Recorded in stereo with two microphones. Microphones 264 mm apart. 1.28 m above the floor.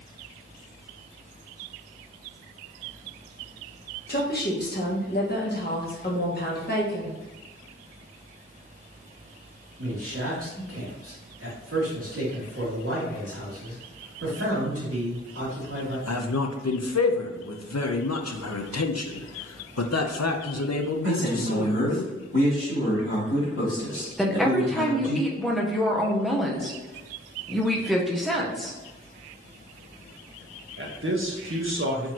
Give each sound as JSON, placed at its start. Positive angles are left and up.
{"t": 4.1, "sound": "a woman speaking", "side_deg": 35, "distance_m": 1.3}
{"t": 9.8, "sound": "a man speaking", "side_deg": -60, "distance_m": 2.5}
{"t": 16.1, "sound": "a man speaking", "side_deg": 75, "distance_m": 0.6}
{"t": 21.0, "sound": "a man speaking", "side_deg": 50, "distance_m": 2.5}
{"t": 24.2, "sound": "a woman speaking", "side_deg": 0, "distance_m": 0.8}
{"t": 30.8, "sound": "a man speaking", "side_deg": -50, "distance_m": 1.0}